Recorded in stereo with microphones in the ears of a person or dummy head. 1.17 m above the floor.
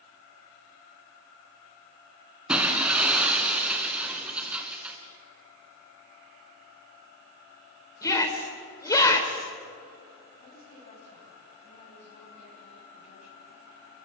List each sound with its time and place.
2.5 s breaking glass: 5° right (ahead or behind), 2 m
8.0 s a shout: 20° left (ahead or behind), 3.5 m
10.4 s a woman speaking: 40° left (ahead or behind), 8 m